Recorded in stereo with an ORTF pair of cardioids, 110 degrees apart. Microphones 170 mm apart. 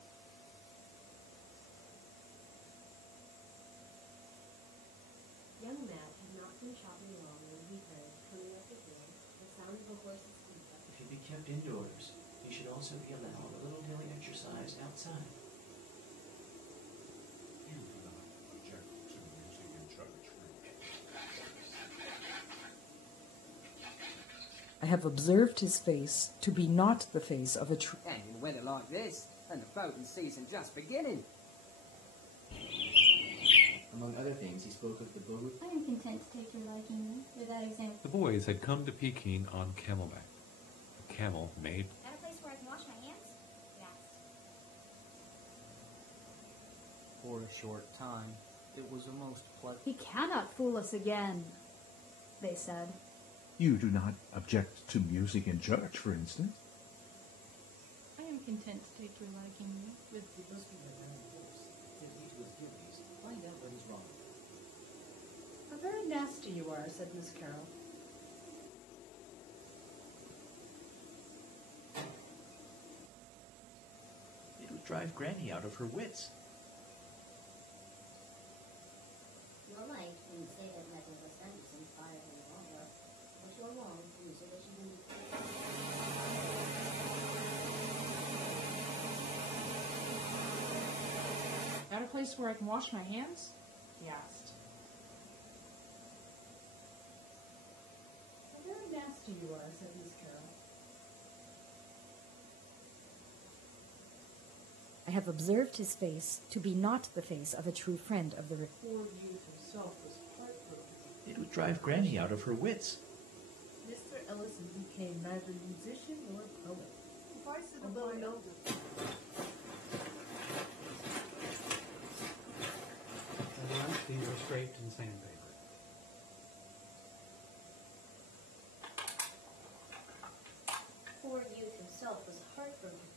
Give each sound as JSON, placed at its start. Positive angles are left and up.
{"t": 5.6, "sound": "a woman speaking", "azimuth_deg": -30, "distance_m": 3.0}
{"t": 10.9, "sound": "a man speaking", "azimuth_deg": -60, "distance_m": 4.5}
{"t": 17.6, "sound": "a man speaking", "azimuth_deg": -55, "distance_m": 6.0}
{"t": 20.6, "sound": "a squeak", "azimuth_deg": -10, "distance_m": 3.0}
{"t": 24.8, "sound": "a woman speaking", "azimuth_deg": 30, "distance_m": 0.6}
{"t": 28.1, "sound": "a man speaking", "azimuth_deg": 15, "distance_m": 1.0}
{"t": 32.5, "sound": "a bird", "azimuth_deg": 30, "distance_m": 0.8}
{"t": 33.9, "sound": "a man speaking", "azimuth_deg": -35, "distance_m": 2.5}
{"t": 35.6, "sound": "a woman speaking", "azimuth_deg": -20, "distance_m": 4.0}
{"t": 38.0, "sound": "a man speaking", "azimuth_deg": 55, "distance_m": 0.7}
{"t": 42.0, "sound": "a woman speaking", "azimuth_deg": 10, "distance_m": 2.5}
{"t": 47.2, "sound": "a man speaking", "azimuth_deg": -20, "distance_m": 1.3}
{"t": 49.9, "sound": "a woman speaking", "azimuth_deg": 10, "distance_m": 0.7}
{"t": 53.6, "sound": "a man speaking", "azimuth_deg": 50, "distance_m": 0.5}
{"t": 58.2, "sound": "a woman speaking", "azimuth_deg": -50, "distance_m": 1.0}
{"t": 60.4, "sound": "a man speaking", "azimuth_deg": -50, "distance_m": 3.0}
{"t": 65.7, "sound": "a woman speaking", "azimuth_deg": -5, "distance_m": 3.0}
{"t": 71.9, "sound": "a microwave", "azimuth_deg": -55, "distance_m": 5.0}
{"t": 74.6, "sound": "a man speaking", "azimuth_deg": 0, "distance_m": 1.5}
{"t": 79.7, "sound": "a woman speaking", "azimuth_deg": -15, "distance_m": 3.5}
{"t": 85.1, "sound": "a hair dryer", "azimuth_deg": -35, "distance_m": 3.0}
{"t": 91.9, "sound": "a woman speaking", "azimuth_deg": -25, "distance_m": 1.7}
{"t": 98.5, "sound": "a woman speaking", "azimuth_deg": -35, "distance_m": 2.5}
{"t": 105.1, "sound": "a woman speaking", "azimuth_deg": -35, "distance_m": 0.6}
{"t": 108.8, "sound": "a woman speaking", "azimuth_deg": -65, "distance_m": 3.5}
{"t": 111.3, "sound": "a man speaking", "azimuth_deg": -60, "distance_m": 1.2}
{"t": 113.8, "sound": "a woman speaking", "azimuth_deg": 10, "distance_m": 2.0}
{"t": 117.3, "sound": "a woman speaking", "azimuth_deg": -25, "distance_m": 1.8}
{"t": 118.7, "sound": "a rattle", "azimuth_deg": -10, "distance_m": 3.0}
{"t": 123.6, "sound": "a man speaking", "azimuth_deg": 15, "distance_m": 1.6}
{"t": 128.8, "sound": "crushing", "azimuth_deg": -15, "distance_m": 4.0}
{"t": 131.2, "sound": "a woman speaking", "azimuth_deg": -55, "distance_m": 5.5}